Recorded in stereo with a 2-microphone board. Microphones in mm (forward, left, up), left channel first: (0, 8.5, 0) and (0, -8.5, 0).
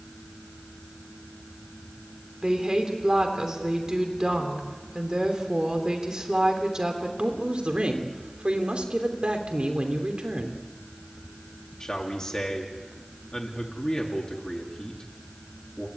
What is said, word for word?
They hate black as they do dung, and therefore they dislike the Japanese. Don't lose the ring, for you must give it back to me when you return. Shall we say, an agreeable degree of heat?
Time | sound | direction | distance
2.4 | a woman speaking | 40° right (ahead or behind) | 3 m
7.2 | a woman speaking | 80° right | 3 m
11.8 | a man speaking | 40° left (ahead or behind) | 3 m